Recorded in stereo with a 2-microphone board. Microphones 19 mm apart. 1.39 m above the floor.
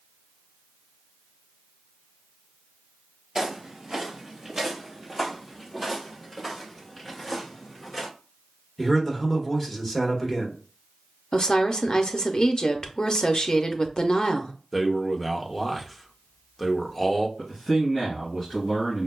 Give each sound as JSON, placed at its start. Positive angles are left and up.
{"t": 3.4, "sound": "footsteps", "side_deg": -30, "distance_m": 1.6}
{"t": 8.8, "sound": "a man speaking", "side_deg": 15, "distance_m": 1.2}
{"t": 11.3, "sound": "a woman speaking", "side_deg": 40, "distance_m": 0.6}
{"t": 14.7, "sound": "a man speaking", "side_deg": 5, "distance_m": 0.7}
{"t": 17.4, "sound": "a man speaking", "side_deg": 30, "distance_m": 2.0}